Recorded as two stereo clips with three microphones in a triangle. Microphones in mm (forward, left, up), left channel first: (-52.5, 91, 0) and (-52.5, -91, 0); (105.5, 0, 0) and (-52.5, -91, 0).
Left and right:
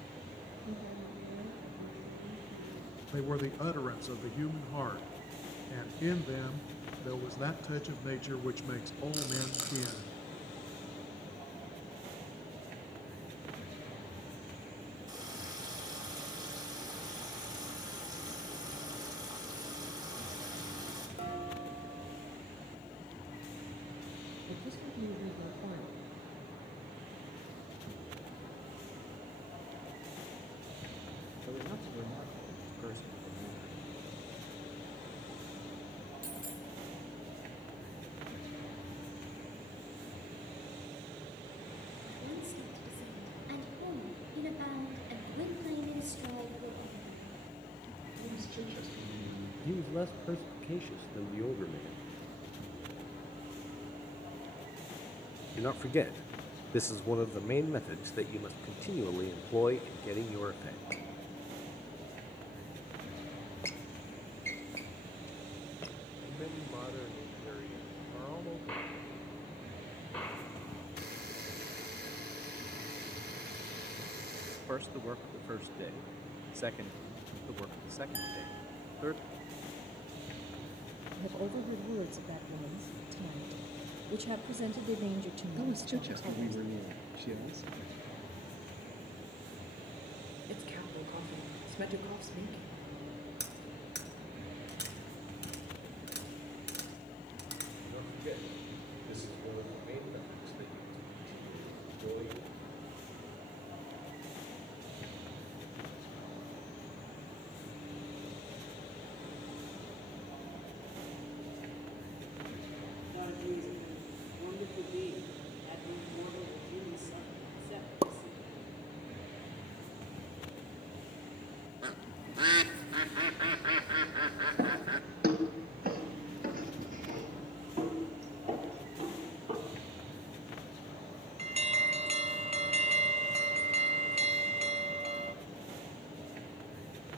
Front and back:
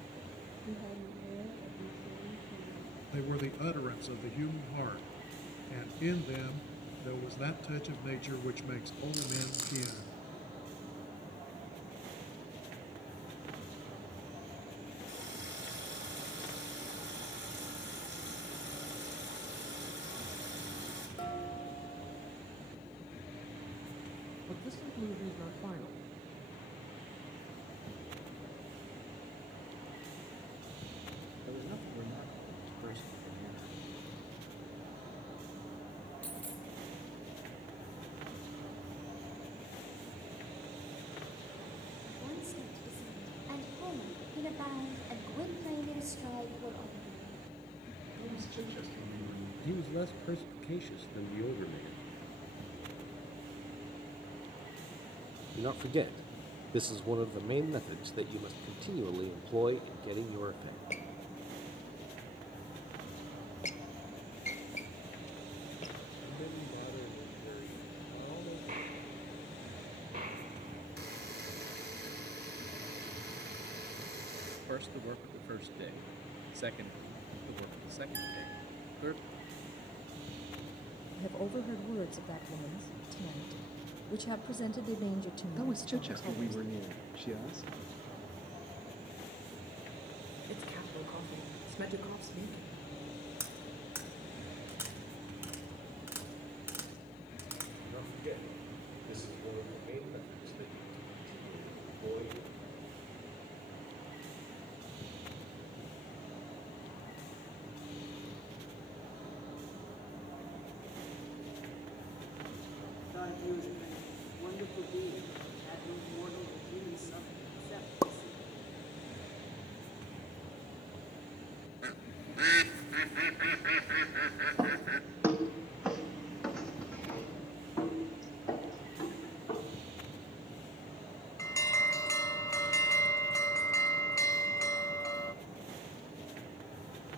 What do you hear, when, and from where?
0.6 s a woman speaking: 80° right, 4 m
3.1 s a man speaking: 15° left, 1.3 m
9.1 s a rattle: 170° right, 8.5 m
15.1 s a running tap: 160° right, 6.5 m
21.2 s dishes clattering: 35° right, 7 m
24.5 s a man speaking: 60° right, 2.5 m
31.5 s a man speaking: 165° right, 2.5 m
36.2 s a dropped coin: 50° right, 6.5 m
42.0 s a woman speaking: 75° right, 5 m
48.2 s a man speaking: 130° right, 7.5 m
49.6 s a man speaking: 10° left, 1.9 m
55.6 s a man speaking: 165° left, 0.7 m
60.9 s a squeak: 20° left, 0.9 m
66.2 s a man speaking: 5° left, 0.8 m
68.7 s a gunshot: 175° left, 4 m
71.0 s a buzzer: 120° right, 6.5 m
74.7 s a man speaking: 165° right, 0.8 m
78.2 s a clink: 170° right, 5 m
81.2 s a woman speaking: 35° right, 1.4 m
85.6 s a man speaking: 65° right, 2.0 m
90.5 s a woman speaking: 130° right, 5 m
93.4 s cutlery clinking: 70° right, 3.5 m
97.8 s a man speaking: 115° right, 6 m
113.0 s a woman speaking: 40° right, 6 m
118.0 s a pop: 40° right, 1.0 m
121.8 s a bird: 155° right, 1.3 m
124.6 s footsteps: 85° right, 3 m; by 129.7 s 35° right, 5.5 m
131.4 s an alarm: 40° right, 1.1 m